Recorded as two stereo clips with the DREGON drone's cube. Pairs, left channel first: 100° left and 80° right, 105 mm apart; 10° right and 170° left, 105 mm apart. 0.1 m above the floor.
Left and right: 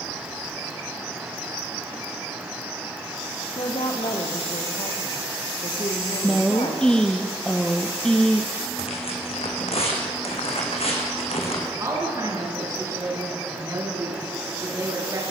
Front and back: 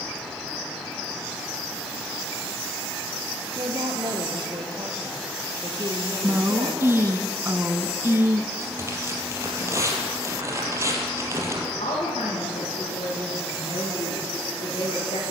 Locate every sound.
3.5 s a woman speaking: 125° left, 3.5 m
6.2 s a woman speaking: 165° left, 1.1 m
8.6 s tearing paper: 110° left, 4 m
11.8 s a woman speaking: 25° right, 10 m